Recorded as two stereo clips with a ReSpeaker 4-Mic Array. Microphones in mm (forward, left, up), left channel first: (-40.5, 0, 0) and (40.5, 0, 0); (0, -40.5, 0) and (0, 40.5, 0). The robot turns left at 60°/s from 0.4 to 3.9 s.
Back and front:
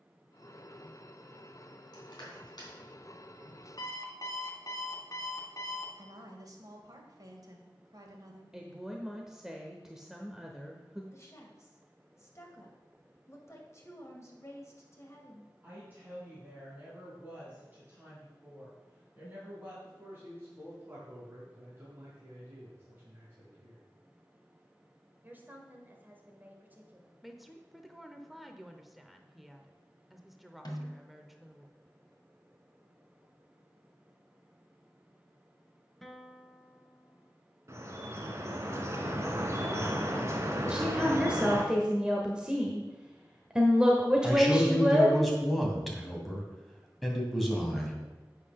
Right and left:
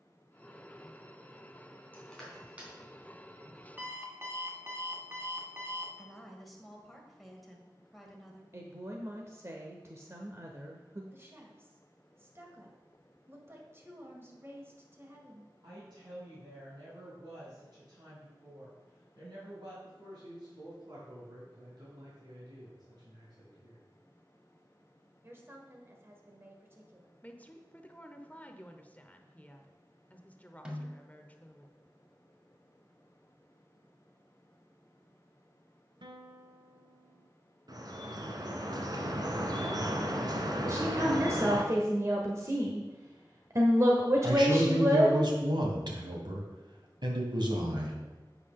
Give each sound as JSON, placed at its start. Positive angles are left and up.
{"t": 1.9, "sound": "crushing", "azimuth_deg": -160, "distance_m": 3.5}
{"t": 3.8, "sound": "an alarm clock", "azimuth_deg": 155, "distance_m": 1.9}
{"t": 6.0, "sound": "a woman speaking", "azimuth_deg": 0, "distance_m": 1.9}
{"t": 8.5, "sound": "a woman speaking", "azimuth_deg": 80, "distance_m": 0.9}
{"t": 11.1, "sound": "a woman speaking", "azimuth_deg": 140, "distance_m": 2.0}
{"t": 15.6, "sound": "a woman speaking", "azimuth_deg": 70, "distance_m": 3.0}
{"t": 19.8, "sound": "a man speaking", "azimuth_deg": 60, "distance_m": 4.5}
{"t": 25.2, "sound": "a woman speaking", "azimuth_deg": 50, "distance_m": 1.6}
{"t": 27.2, "sound": "a woman speaking", "azimuth_deg": -85, "distance_m": 0.8}
{"t": 30.6, "sound": "a snare drum", "azimuth_deg": 165, "distance_m": 1.8}
{"t": 36.0, "sound": "a guitar", "azimuth_deg": 95, "distance_m": 0.9}
{"t": 37.7, "sound": "dripping", "azimuth_deg": 55, "distance_m": 1.2}
{"t": 40.6, "sound": "a woman speaking", "azimuth_deg": 75, "distance_m": 1.2}
{"t": 44.2, "sound": "a man speaking", "azimuth_deg": 90, "distance_m": 2.0}